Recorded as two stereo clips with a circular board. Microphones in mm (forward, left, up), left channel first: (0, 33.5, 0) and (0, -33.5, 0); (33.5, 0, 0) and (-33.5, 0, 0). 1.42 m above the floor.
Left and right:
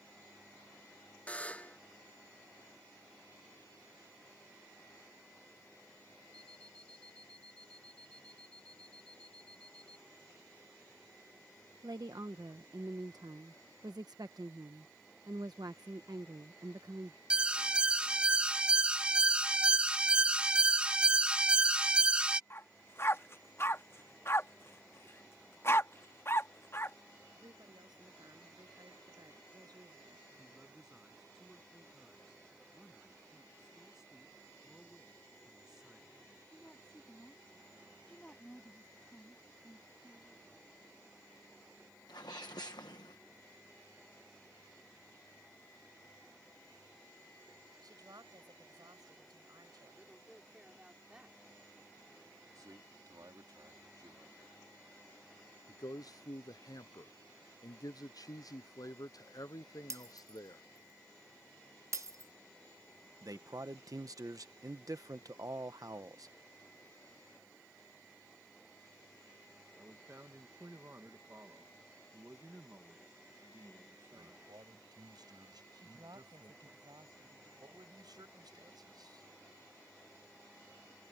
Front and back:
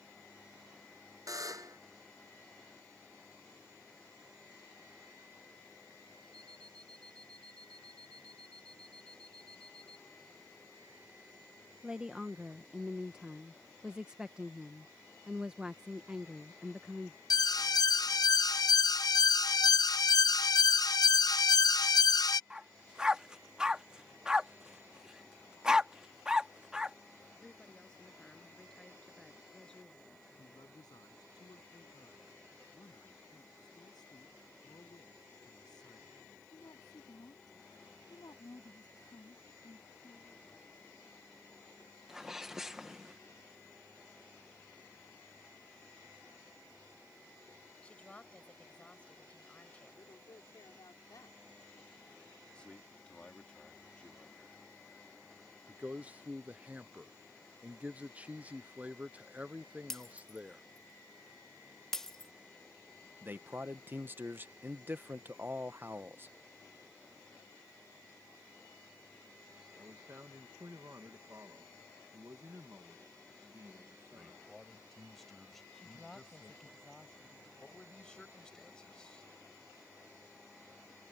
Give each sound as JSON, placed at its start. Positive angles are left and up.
{"t": 1.3, "sound": "a buzzer", "azimuth_deg": 160}
{"t": 6.3, "sound": "an alarm clock", "azimuth_deg": -75}
{"t": 11.8, "sound": "a woman speaking", "azimuth_deg": -100}
{"t": 17.3, "sound": "an alarm", "azimuth_deg": -15}
{"t": 22.5, "sound": "a dog barking", "azimuth_deg": 110}
{"t": 27.4, "sound": "a woman speaking", "azimuth_deg": -80}
{"t": 30.4, "sound": "a man speaking", "azimuth_deg": -10}
{"t": 36.5, "sound": "a woman speaking", "azimuth_deg": 10}
{"t": 42.1, "sound": "a sneeze", "azimuth_deg": 100}
{"t": 47.8, "sound": "a woman speaking", "azimuth_deg": -70}
{"t": 49.9, "sound": "a woman speaking", "azimuth_deg": -15}
{"t": 52.5, "sound": "a man speaking", "azimuth_deg": -70}
{"t": 55.7, "sound": "a man speaking", "azimuth_deg": 110}
{"t": 59.9, "sound": "breaking glass", "azimuth_deg": -80}
{"t": 63.2, "sound": "a man speaking", "azimuth_deg": -120}
{"t": 69.8, "sound": "a man speaking", "azimuth_deg": -135}
{"t": 74.1, "sound": "a man speaking", "azimuth_deg": -85}
{"t": 75.7, "sound": "a woman speaking", "azimuth_deg": -85}
{"t": 77.6, "sound": "a man speaking", "azimuth_deg": -75}